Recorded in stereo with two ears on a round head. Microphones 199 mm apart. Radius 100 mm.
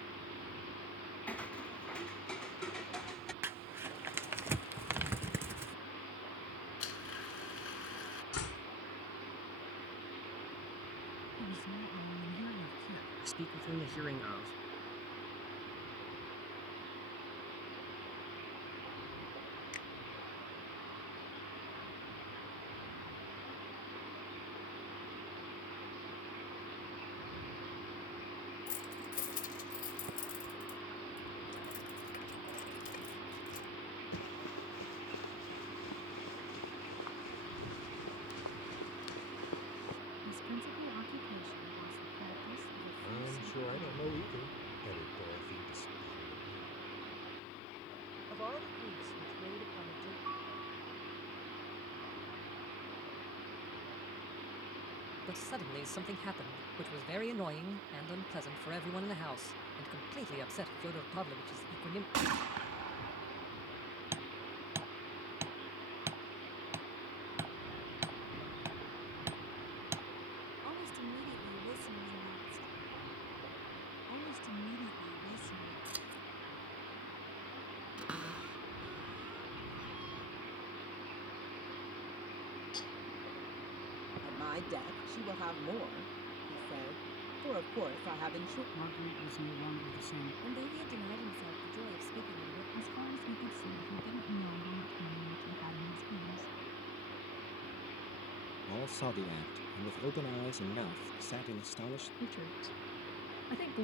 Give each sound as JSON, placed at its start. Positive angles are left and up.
{"t": 1.3, "sound": "footsteps", "side_deg": 5}
{"t": 3.4, "sound": "crumpling", "side_deg": -10}
{"t": 6.8, "sound": "a blender", "side_deg": 65}
{"t": 8.3, "sound": "a door slam", "side_deg": 80}
{"t": 11.4, "sound": "a woman speaking", "side_deg": 70}
{"t": 13.2, "sound": "a man speaking", "side_deg": 0}
{"t": 19.7, "sound": "a finger snap", "side_deg": 40}
{"t": 28.7, "sound": "keys jangling", "side_deg": 40}
{"t": 34.1, "sound": "running footsteps", "side_deg": 75}
{"t": 40.2, "sound": "a woman speaking", "side_deg": -75}
{"t": 43.0, "sound": "a man speaking", "side_deg": 30}
{"t": 48.3, "sound": "a woman speaking", "side_deg": 0}
{"t": 50.2, "sound": "a piano", "side_deg": -15}
{"t": 55.3, "sound": "a man speaking", "side_deg": 0}
{"t": 62.1, "sound": "a gunshot", "side_deg": -75}
{"t": 64.1, "sound": "hammering", "side_deg": -10}
{"t": 70.6, "sound": "a woman speaking", "side_deg": -70}
{"t": 74.1, "sound": "a woman speaking", "side_deg": 60}
{"t": 75.8, "sound": "scissors", "side_deg": -10}
{"t": 78.0, "sound": "a cupboard door", "side_deg": -5}
{"t": 82.7, "sound": "dishes clattering", "side_deg": 20}
{"t": 84.2, "sound": "a woman speaking", "side_deg": -20}
{"t": 88.7, "sound": "a man speaking", "side_deg": 25}
{"t": 90.4, "sound": "a woman speaking", "side_deg": -30}
{"t": 92.7, "sound": "a woman speaking", "side_deg": 80}
{"t": 98.7, "sound": "a man speaking", "side_deg": 30}
{"t": 102.2, "sound": "a woman speaking", "side_deg": 45}